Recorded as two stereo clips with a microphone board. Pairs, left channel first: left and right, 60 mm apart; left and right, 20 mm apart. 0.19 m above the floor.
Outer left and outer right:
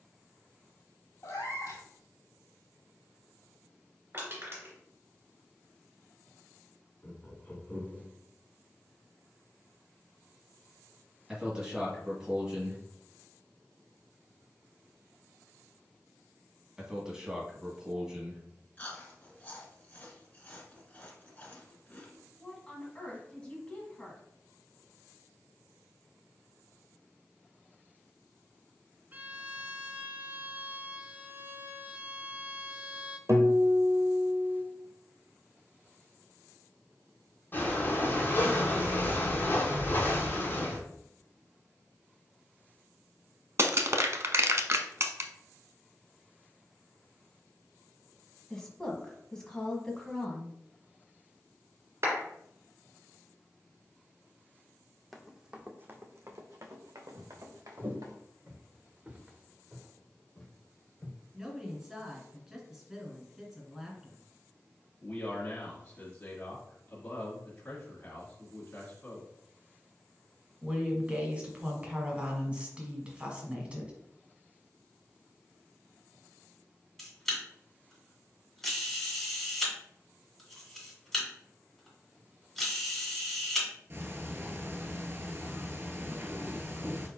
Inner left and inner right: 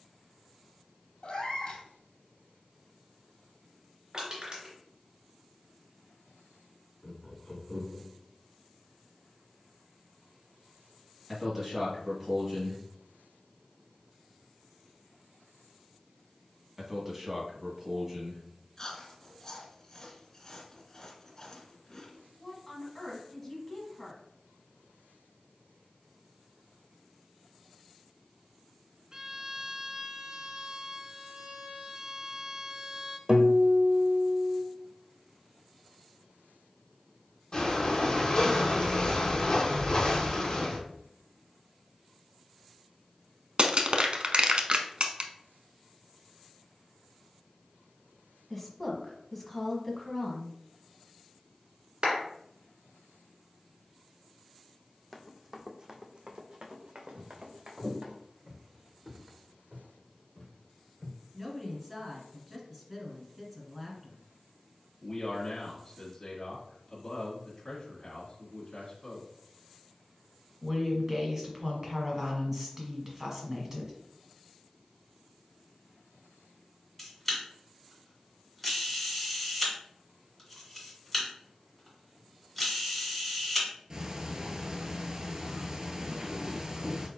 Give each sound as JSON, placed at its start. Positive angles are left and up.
{"t": 1.2, "sound": "a cat meowing", "side_deg": 70, "distance_m": 1.6}
{"t": 4.1, "sound": "crushing", "side_deg": -40, "distance_m": 2.5}
{"t": 7.0, "sound": "laughter", "side_deg": 30, "distance_m": 1.7}
{"t": 11.3, "sound": "a man speaking", "side_deg": -20, "distance_m": 1.6}
{"t": 16.8, "sound": "a man speaking", "side_deg": -10, "distance_m": 1.5}
{"t": 18.8, "sound": "chewing", "side_deg": 30, "distance_m": 1.3}
{"t": 22.4, "sound": "a woman speaking", "side_deg": 15, "distance_m": 1.6}
{"t": 29.1, "sound": "a violin", "side_deg": -35, "distance_m": 0.5}
{"t": 33.3, "sound": "a guitar", "side_deg": -60, "distance_m": 1.1}
{"t": 37.5, "sound": "breathing", "side_deg": 35, "distance_m": 1.3}
{"t": 43.6, "sound": "crushing", "side_deg": -55, "distance_m": 0.5}
{"t": 48.5, "sound": "a woman speaking", "side_deg": 10, "distance_m": 1.2}
{"t": 52.0, "sound": "a clap", "side_deg": -55, "distance_m": 2.0}
{"t": 55.1, "sound": "running footsteps", "side_deg": 5, "distance_m": 0.7}
{"t": 57.1, "sound": "footsteps", "side_deg": -50, "distance_m": 2.0}
{"t": 61.3, "sound": "a woman speaking", "side_deg": -5, "distance_m": 1.8}
{"t": 65.0, "sound": "a man speaking", "side_deg": 35, "distance_m": 1.4}
{"t": 70.6, "sound": "a woman speaking", "side_deg": -20, "distance_m": 1.5}
{"t": 77.0, "sound": "a camera shutter", "side_deg": 5, "distance_m": 1.9}
{"t": 83.9, "sound": "ticking", "side_deg": -40, "distance_m": 0.7}